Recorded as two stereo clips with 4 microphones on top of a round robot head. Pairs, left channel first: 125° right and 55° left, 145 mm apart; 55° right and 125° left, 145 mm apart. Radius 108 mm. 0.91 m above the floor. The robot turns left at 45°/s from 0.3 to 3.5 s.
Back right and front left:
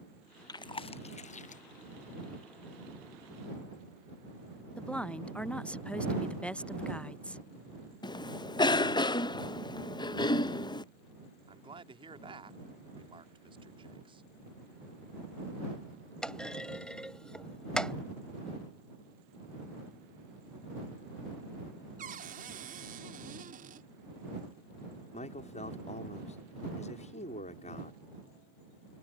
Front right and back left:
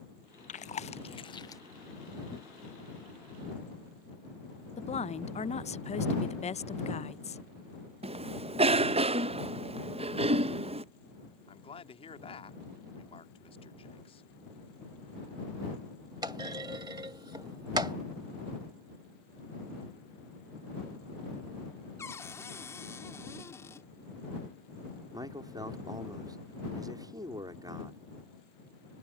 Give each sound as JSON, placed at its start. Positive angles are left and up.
{"t": 0.5, "sound": "chewing", "azimuth_deg": -70}
{"t": 4.8, "sound": "a woman speaking", "azimuth_deg": -45}
{"t": 8.0, "sound": "a cough", "azimuth_deg": 175}
{"t": 11.5, "sound": "a man speaking", "azimuth_deg": 0}
{"t": 16.2, "sound": "a clunk", "azimuth_deg": 155}
{"t": 22.0, "sound": "a cupboard door", "azimuth_deg": 20}
{"t": 25.1, "sound": "a man speaking", "azimuth_deg": -170}